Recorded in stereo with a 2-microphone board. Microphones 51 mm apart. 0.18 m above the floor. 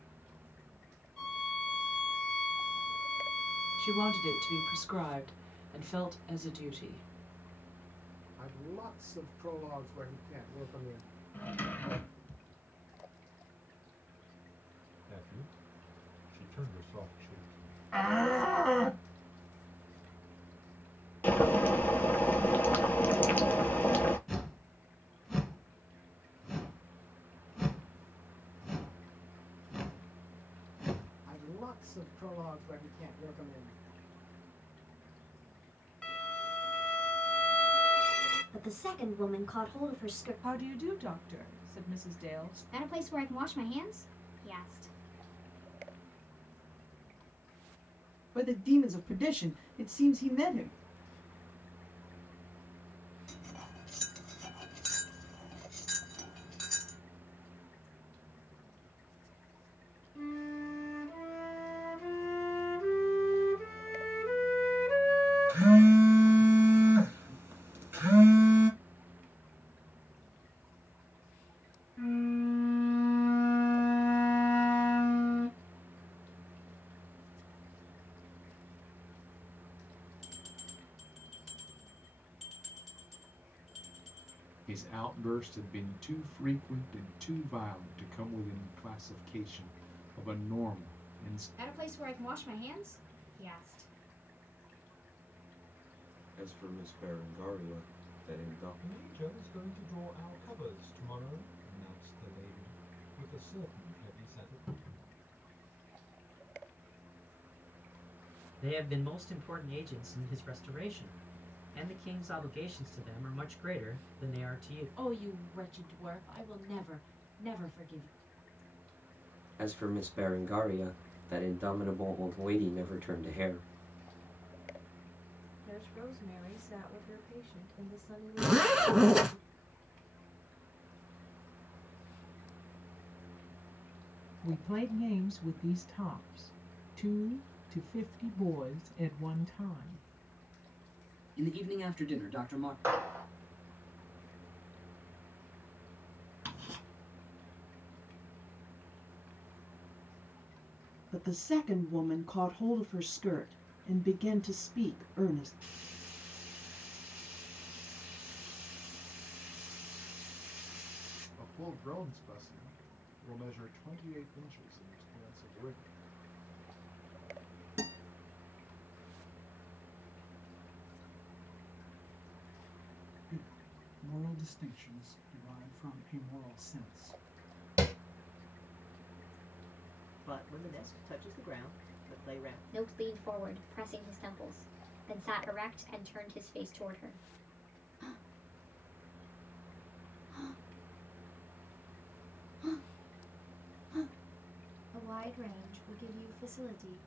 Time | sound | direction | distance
1.2 | a violin | 10° left (ahead or behind) | 1.7 m
3.8 | a woman speaking | 20° right (ahead or behind) | 1.5 m
8.4 | a man speaking | 45° right (ahead or behind) | 1.8 m
11.3 | a drawer | 35° left (ahead or behind) | 0.6 m
15.1 | a man speaking | 45° right (ahead or behind) | 2 m
17.9 | a shout | 10° left (ahead or behind) | 1.0 m
21.2 | boiling | 35° left (ahead or behind) | 0.6 m
24.3 | a whoosh | centre (ahead or behind) | 0.9 m
31.3 | a man speaking | 20° right (ahead or behind) | 1.2 m
36.0 | a violin | 15° left (ahead or behind) | 0.6 m
38.5 | a woman speaking | 5° left (ahead or behind) | 2 m
40.4 | a woman speaking | 25° right (ahead or behind) | 1.1 m
42.7 | a woman speaking | 10° right (ahead or behind) | 1.1 m
48.4 | a man speaking | 15° right (ahead or behind) | 1.3 m
53.3 | cutlery clinking | 10° left (ahead or behind) | 0.8 m
60.1 | a flute | 5° left (ahead or behind) | 1.8 m
65.5 | a phone buzzing | 45° right (ahead or behind) | 0.9 m
72.0 | a flute | 25° left (ahead or behind) | 1.8 m
80.2 | a bell | centre (ahead or behind) | 1.9 m
84.7 | a man speaking | 5° left (ahead or behind) | 1.2 m
91.6 | a woman speaking | 45° right (ahead or behind) | 2 m
96.4 | a man speaking | 20° right (ahead or behind) | 1.3 m
98.8 | a man speaking | 40° left (ahead or behind) | 1.5 m
104.7 | a cupboard door | 10° right (ahead or behind) | 0.7 m
108.6 | a man speaking | 5° right (ahead or behind) | 2 m
115.0 | a woman speaking | 5° left (ahead or behind) | 1.9 m
119.6 | a man speaking | 35° right (ahead or behind) | 1.3 m
125.7 | a woman speaking | 5° right (ahead or behind) | 2 m
128.4 | a zipper | 10° right (ahead or behind) | 0.6 m
134.4 | a woman speaking | 5° left (ahead or behind) | 1.1 m
141.4 | a man speaking | 15° right (ahead or behind) | 1.4 m
142.8 | a gunshot | 50° right (ahead or behind) | 1.6 m
146.4 | ticking | 45° right (ahead or behind) | 1.5 m
151.1 | a woman speaking | centre (ahead or behind) | 1.6 m
155.6 | frying | 25° right (ahead or behind) | 1.6 m
161.4 | a man speaking | 25° left (ahead or behind) | 1.7 m
167.8 | a guitar | 60° right (ahead or behind) | 0.8 m
173.3 | a man speaking | centre (ahead or behind) | 1.0 m
177.8 | tapping | 75° right (ahead or behind) | 1.5 m
180.3 | a man speaking | 30° left (ahead or behind) | 1.2 m
182.7 | a woman speaking | 25° right (ahead or behind) | 1.5 m
188.0 | a gasp | 15° right (ahead or behind) | 1.7 m
194.9 | a woman speaking | 55° right (ahead or behind) | 1.9 m